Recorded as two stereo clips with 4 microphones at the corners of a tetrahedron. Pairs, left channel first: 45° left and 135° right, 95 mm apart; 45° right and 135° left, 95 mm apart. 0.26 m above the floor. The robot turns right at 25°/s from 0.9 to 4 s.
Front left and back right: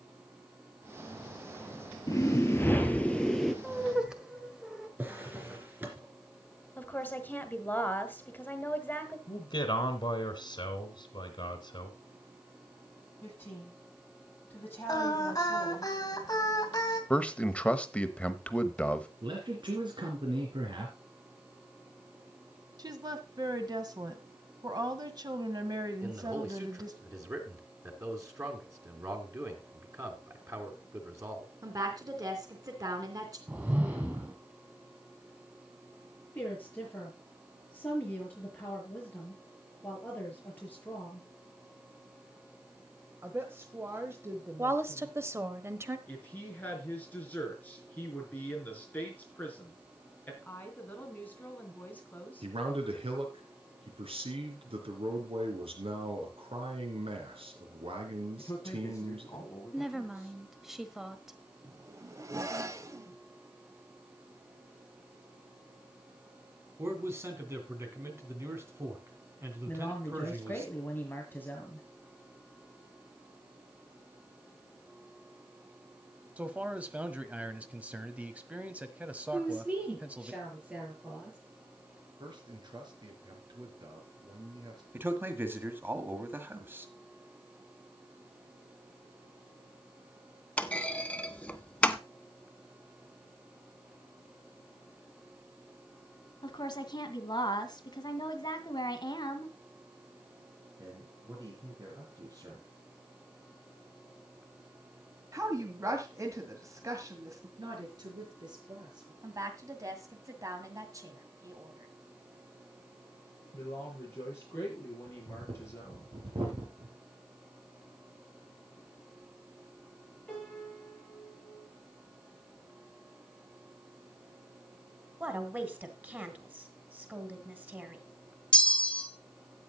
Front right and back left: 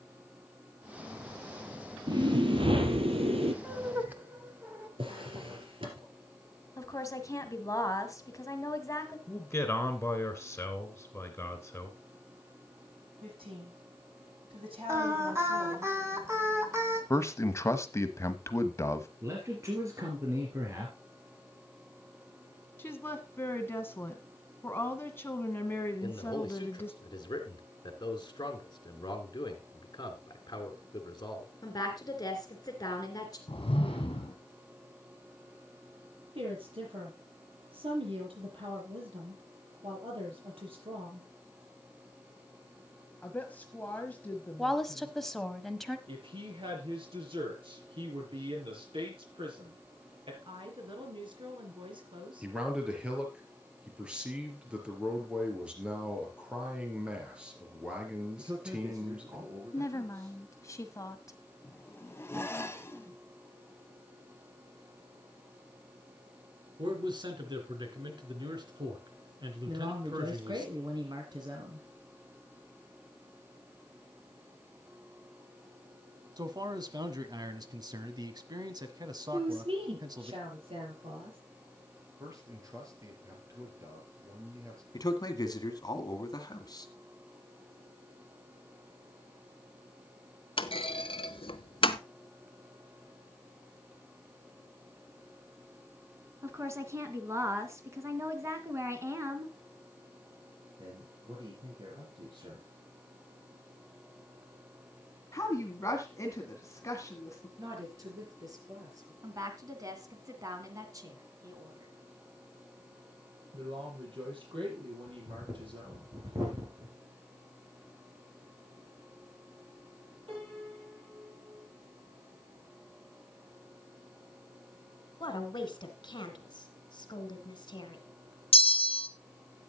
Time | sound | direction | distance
2.1 | a whoosh | 95° left | 1.6 m
3.6 | laughter | 150° left | 1.5 m
5.0 | a drawer | 155° left | 3 m
6.8 | a woman speaking | 15° right | 1.7 m
9.3 | a man speaking | 25° left | 1.6 m
13.2 | a woman speaking | 115° left | 10 m
14.9 | singing | 80° left | 2 m
17.1 | a man speaking | 20° right | 1.1 m
19.2 | a man speaking | 165° right | 3 m
22.8 | a woman speaking | 105° right | 1.7 m
26.0 | a man speaking | 85° right | 2.5 m
31.6 | a woman speaking | 85° right | 3 m
33.5 | a whoosh | 65° right | 2 m
36.4 | a woman speaking | 120° left | 7 m
43.2 | a woman speaking | 100° right | 1.3 m
44.6 | a woman speaking | 125° right | 1.2 m
46.1 | a woman speaking | 115° left | 5 m
50.4 | a woman speaking | 115° left | 3.5 m
52.4 | a man speaking | 145° right | 3.5 m
58.4 | a man speaking | 95° left | 2 m
59.7 | a woman speaking | 50° right | 1.4 m
61.6 | a zipper | 95° right | 0.8 m
66.8 | a man speaking | 165° left | 3 m
69.7 | a man speaking | 110° left | 2 m
76.4 | a man speaking | 155° left | 1.3 m
79.3 | a woman speaking | 145° left | 6 m
82.2 | a man speaking | 170° right | 4.5 m
84.9 | a man speaking | 75° right | 1.7 m
90.6 | a clunk | 30° right | 0.8 m
96.4 | a woman speaking | 80° left | 1.9 m
100.8 | a man speaking | 175° left | 5 m
105.3 | a woman speaking | 90° right | 2.5 m
107.6 | a woman speaking | 175° right | 5.5 m
109.2 | a woman speaking | straight behind | 2.5 m
113.5 | a man speaking | 105° left | 6 m
115.1 | breathing | 170° right | 5.5 m
120.3 | a piano | 125° left | 7 m
125.2 | a woman speaking | 65° right | 2 m
128.5 | a bell | 35° right | 1.4 m